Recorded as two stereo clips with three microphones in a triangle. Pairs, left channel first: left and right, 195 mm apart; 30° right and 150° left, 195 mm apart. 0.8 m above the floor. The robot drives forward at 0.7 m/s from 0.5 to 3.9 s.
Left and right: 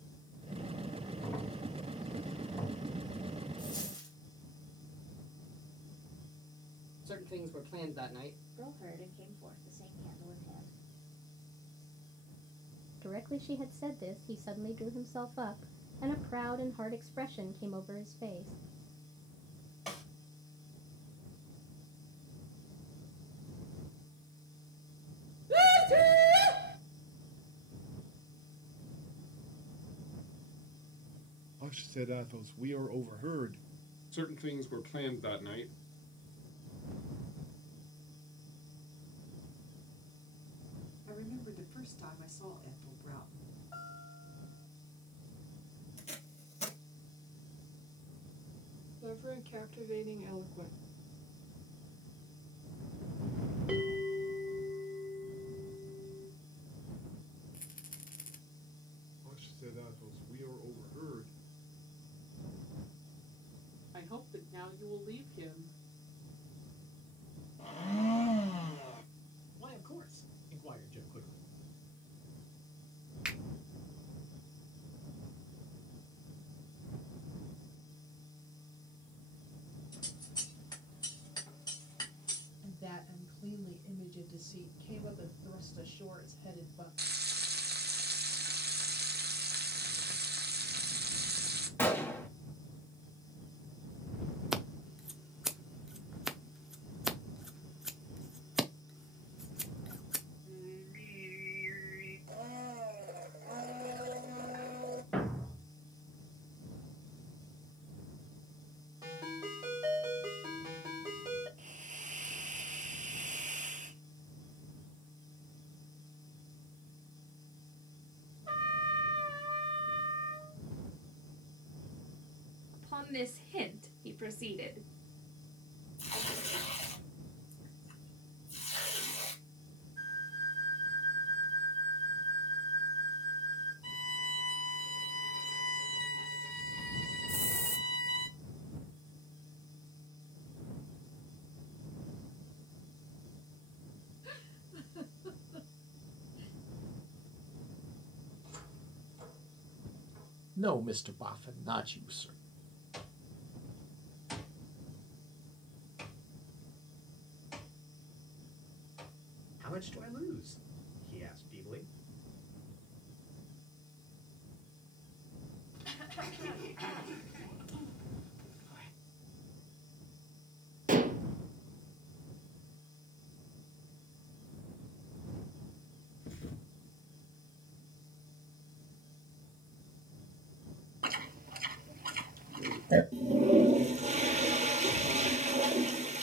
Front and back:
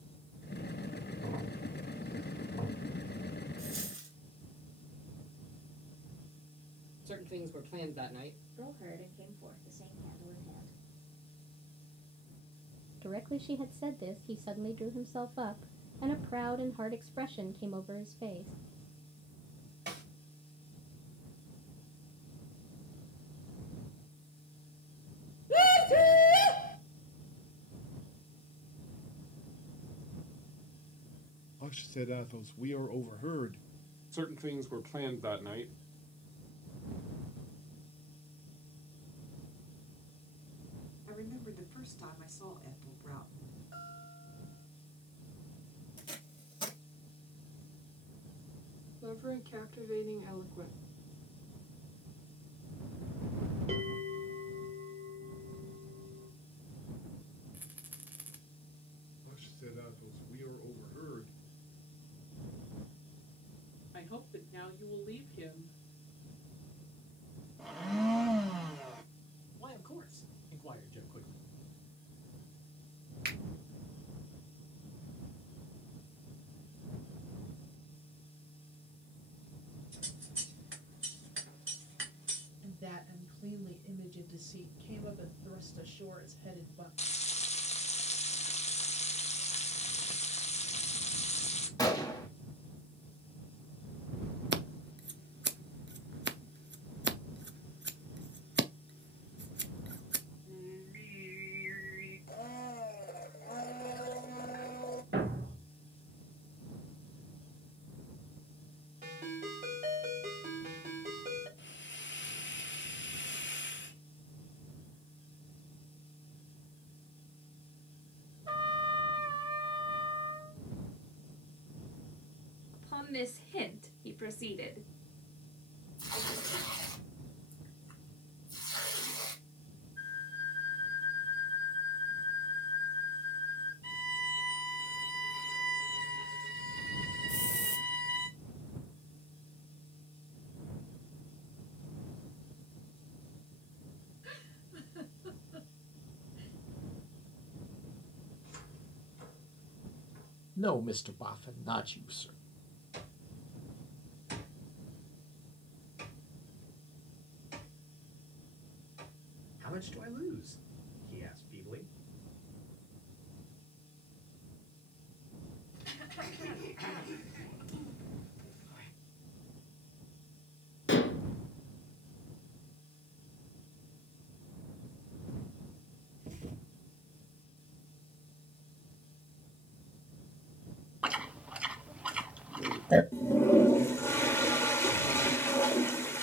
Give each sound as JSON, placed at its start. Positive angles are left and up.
{"t": 1.2, "sound": "a crack", "azimuth_deg": 10, "distance_m": 4.0}
{"t": 3.6, "sound": "a dropped coin", "azimuth_deg": 160, "distance_m": 1.1}
{"t": 7.0, "sound": "a man speaking", "azimuth_deg": -155, "distance_m": 2.5}
{"t": 8.6, "sound": "a woman speaking", "azimuth_deg": -155, "distance_m": 2.5}
{"t": 13.0, "sound": "a woman speaking", "azimuth_deg": -155, "distance_m": 0.5}
{"t": 19.9, "sound": "a snare drum", "azimuth_deg": 180, "distance_m": 4.0}
{"t": 25.5, "sound": "a scream", "azimuth_deg": -70, "distance_m": 0.7}
{"t": 31.6, "sound": "a man speaking", "azimuth_deg": -65, "distance_m": 0.5}
{"t": 34.1, "sound": "a man speaking", "azimuth_deg": 75, "distance_m": 1.1}
{"t": 41.1, "sound": "a woman speaking", "azimuth_deg": 35, "distance_m": 2.5}
{"t": 43.7, "sound": "a guitar", "azimuth_deg": 165, "distance_m": 2.5}
{"t": 46.0, "sound": "tape being pulled", "azimuth_deg": 35, "distance_m": 1.5}
{"t": 49.0, "sound": "a woman speaking", "azimuth_deg": -145, "distance_m": 2.5}
{"t": 53.7, "sound": "a bell", "azimuth_deg": -170, "distance_m": 1.1}
{"t": 57.5, "sound": "a rattle", "azimuth_deg": 75, "distance_m": 0.6}
{"t": 59.2, "sound": "a man speaking", "azimuth_deg": -30, "distance_m": 2.5}
{"t": 63.9, "sound": "a woman speaking", "azimuth_deg": -25, "distance_m": 2.0}
{"t": 67.6, "sound": "a blender", "azimuth_deg": 60, "distance_m": 1.1}
{"t": 69.6, "sound": "a man speaking", "azimuth_deg": 35, "distance_m": 2.0}
{"t": 73.2, "sound": "a finger snap", "azimuth_deg": -175, "distance_m": 1.7}
{"t": 79.9, "sound": "scissors", "azimuth_deg": 160, "distance_m": 2.0}
{"t": 82.6, "sound": "a woman speaking", "azimuth_deg": -160, "distance_m": 4.0}
{"t": 87.0, "sound": "frying", "azimuth_deg": -80, "distance_m": 0.7}
{"t": 91.8, "sound": "a gunshot", "azimuth_deg": 20, "distance_m": 0.9}
{"t": 94.5, "sound": "scissors", "azimuth_deg": 180, "distance_m": 0.6}
{"t": 100.5, "sound": "singing", "azimuth_deg": 175, "distance_m": 2.5}
{"t": 102.3, "sound": "a blender", "azimuth_deg": -60, "distance_m": 0.6}
{"t": 105.1, "sound": "a thud", "azimuth_deg": 175, "distance_m": 1.6}
{"t": 109.0, "sound": "a ringtone", "azimuth_deg": -160, "distance_m": 3.0}
{"t": 111.6, "sound": "a hiss", "azimuth_deg": -40, "distance_m": 0.5}
{"t": 118.5, "sound": "a trumpet", "azimuth_deg": -145, "distance_m": 0.7}
{"t": 122.7, "sound": "a woman speaking", "azimuth_deg": -50, "distance_m": 1.8}
{"t": 126.0, "sound": "tearing paper", "azimuth_deg": 35, "distance_m": 1.1}
{"t": 130.0, "sound": "a flute", "azimuth_deg": 175, "distance_m": 3.0}
{"t": 133.8, "sound": "a violin", "azimuth_deg": 155, "distance_m": 2.5}
{"t": 137.3, "sound": "a hiss", "azimuth_deg": 15, "distance_m": 0.7}
{"t": 144.2, "sound": "a giggle", "azimuth_deg": 155, "distance_m": 3.0}
{"t": 148.4, "sound": "a cupboard door", "azimuth_deg": -25, "distance_m": 1.7}
{"t": 150.6, "sound": "a man speaking", "azimuth_deg": -60, "distance_m": 0.6}
{"t": 152.9, "sound": "an alarm clock", "azimuth_deg": 180, "distance_m": 3.0}
{"t": 159.6, "sound": "a man speaking", "azimuth_deg": 175, "distance_m": 3.5}
{"t": 165.7, "sound": "throat clearing", "azimuth_deg": 5, "distance_m": 2.0}
{"t": 170.9, "sound": "dishes clattering", "azimuth_deg": -40, "distance_m": 0.5}
{"t": 176.2, "sound": "a thud", "azimuth_deg": 100, "distance_m": 0.7}
{"t": 181.0, "sound": "chewing", "azimuth_deg": -125, "distance_m": 0.5}
{"t": 183.1, "sound": "a toilet flushing", "azimuth_deg": -100, "distance_m": 0.5}